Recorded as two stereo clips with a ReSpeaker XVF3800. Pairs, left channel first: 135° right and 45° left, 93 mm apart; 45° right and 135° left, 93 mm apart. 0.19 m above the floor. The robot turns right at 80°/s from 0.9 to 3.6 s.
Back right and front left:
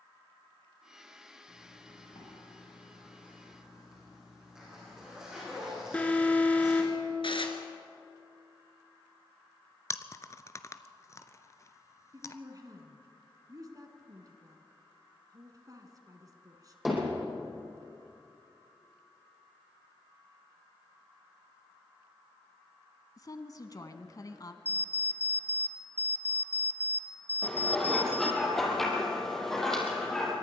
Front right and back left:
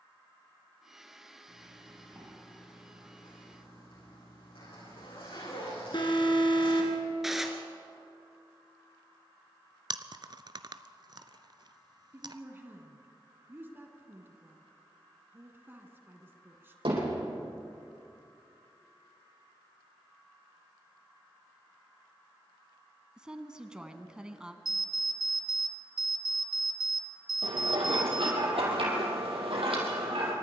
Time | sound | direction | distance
1.5 | a zipper | 150° left | 8.5 m
5.9 | an alarm | 65° right | 2.5 m
7.2 | dishes clattering | 140° right | 1.8 m
9.9 | chewing | 170° left | 0.7 m
12.1 | a woman speaking | 75° left | 2.5 m
16.9 | hammering | 130° left | 7.5 m
23.2 | a woman speaking | 150° right | 1.3 m
24.6 | an alarm clock | 105° left | 1.4 m
27.4 | dishes clattering | 140° left | 4.5 m